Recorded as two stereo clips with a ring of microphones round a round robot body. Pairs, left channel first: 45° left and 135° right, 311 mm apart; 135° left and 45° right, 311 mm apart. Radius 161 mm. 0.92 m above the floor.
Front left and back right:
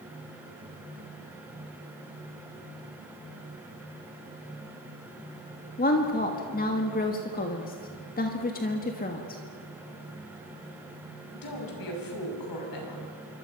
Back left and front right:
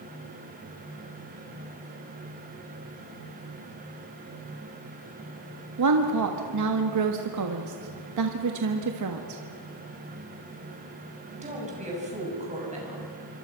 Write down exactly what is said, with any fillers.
One thought now engrossed the colonists, that of return to France. Don't be a fool, Coronel.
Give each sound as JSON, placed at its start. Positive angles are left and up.
{"t": 5.8, "sound": "a woman speaking", "azimuth_deg": -15, "distance_m": 1.5}
{"t": 11.3, "sound": "a woman speaking", "azimuth_deg": 25, "distance_m": 7.0}